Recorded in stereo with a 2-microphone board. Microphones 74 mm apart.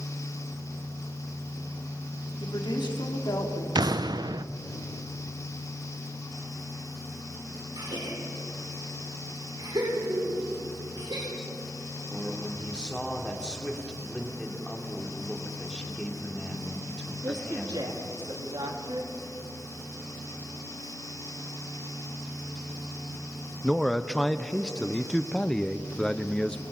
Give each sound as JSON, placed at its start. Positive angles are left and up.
{"t": 2.4, "sound": "a woman speaking", "side_deg": 85, "distance_m": 3.5}
{"t": 3.8, "sound": "an explosion", "side_deg": -65, "distance_m": 0.5}
{"t": 7.8, "sound": "a gasp", "side_deg": -70, "distance_m": 5.0}
{"t": 12.1, "sound": "a man speaking", "side_deg": 10, "distance_m": 3.0}
{"t": 17.2, "sound": "a woman speaking", "side_deg": -80, "distance_m": 3.0}
{"t": 23.6, "sound": "a man speaking", "side_deg": 10, "distance_m": 0.7}